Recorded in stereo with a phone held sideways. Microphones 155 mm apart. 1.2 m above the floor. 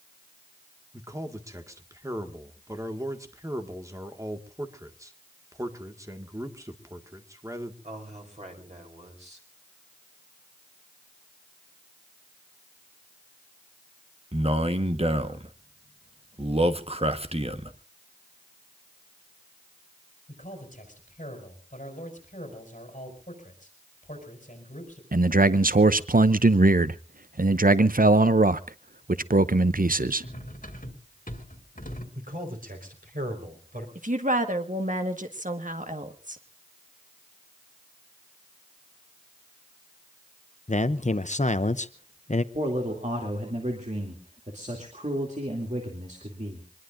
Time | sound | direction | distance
0.9 | a man speaking | 20° right (ahead or behind) | 1.7 m
7.8 | a man speaking | 55° right (ahead or behind) | 4 m
14.3 | a man speaking | 45° right (ahead or behind) | 1.3 m
20.3 | a man speaking | 65° left (ahead or behind) | 5.5 m
25.1 | a man speaking | 80° right | 0.6 m
30.2 | cutlery clinking | 75° left (ahead or behind) | 2 m
32.1 | a man speaking | 75° right (ahead or behind) | 4.5 m
34.0 | a woman speaking | 65° right (ahead or behind) | 1.5 m
40.7 | a man speaking | 55° left (ahead or behind) | 0.6 m
42.5 | a man speaking | 55° right (ahead or behind) | 3 m